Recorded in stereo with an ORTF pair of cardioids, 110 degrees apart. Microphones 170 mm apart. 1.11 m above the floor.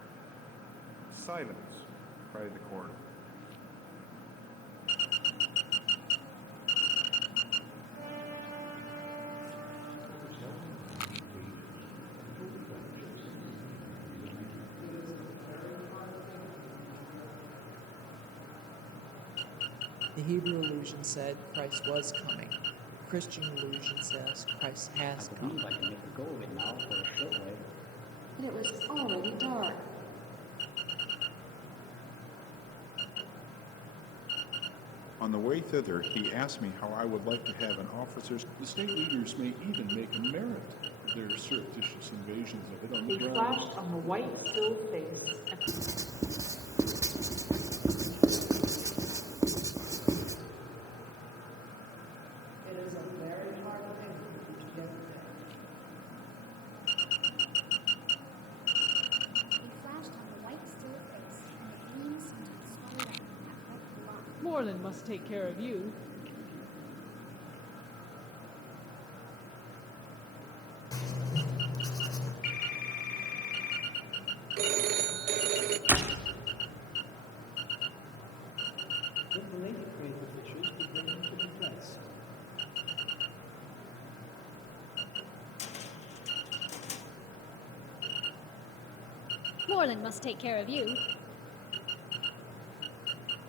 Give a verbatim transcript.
Silence, cried the coroner. The Hebrew illusion said Christ was coming. Christian illusion says Christ has come. I believe I can make a go of it now for a short way. But it was already dark. On the way thither, he asked me how I would like to have an officer's... The state leaders may even make a merit of their surreptitious invasions of it on the ground. He flashed on the white, still face. Moreland must take care of you. Moreland must take care of you.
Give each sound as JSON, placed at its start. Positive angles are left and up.
{"t": 1.1, "sound": "a man speaking", "azimuth_deg": -10, "distance_m": 1.7}
{"t": 7.9, "sound": "a trumpet", "azimuth_deg": -50, "distance_m": 6.0}
{"t": 10.1, "sound": "a man speaking", "azimuth_deg": -15, "distance_m": 4.5}
{"t": 14.8, "sound": "a woman speaking", "azimuth_deg": 60, "distance_m": 10.0}
{"t": 20.2, "sound": "a woman speaking", "azimuth_deg": -55, "distance_m": 0.8}
{"t": 25.2, "sound": "a man speaking", "azimuth_deg": 10, "distance_m": 2.5}
{"t": 28.4, "sound": "a woman speaking", "azimuth_deg": -25, "distance_m": 3.0}
{"t": 35.2, "sound": "a man speaking", "azimuth_deg": 55, "distance_m": 1.0}
{"t": 38.6, "sound": "a man speaking", "azimuth_deg": -55, "distance_m": 1.5}
{"t": 43.1, "sound": "a woman speaking", "azimuth_deg": -10, "distance_m": 3.0}
{"t": 45.7, "sound": "writing", "azimuth_deg": -20, "distance_m": 1.2}
{"t": 52.6, "sound": "a woman speaking", "azimuth_deg": -50, "distance_m": 7.0}
{"t": 59.6, "sound": "a woman speaking", "azimuth_deg": -55, "distance_m": 2.0}
{"t": 64.4, "sound": "a woman speaking", "azimuth_deg": 5, "distance_m": 0.6}
{"t": 70.9, "sound": "writing", "azimuth_deg": 20, "distance_m": 3.5}
{"t": 72.4, "sound": "a phone ringing", "azimuth_deg": 60, "distance_m": 3.0}
{"t": 74.6, "sound": "a phone ringing", "azimuth_deg": -70, "distance_m": 0.8}
{"t": 75.9, "sound": "a door slam", "azimuth_deg": -10, "distance_m": 1.7}
{"t": 79.3, "sound": "a man speaking", "azimuth_deg": 50, "distance_m": 3.0}
{"t": 85.6, "sound": "a cupboard door", "azimuth_deg": 45, "distance_m": 1.5}
{"t": 89.7, "sound": "a woman speaking", "azimuth_deg": 35, "distance_m": 0.7}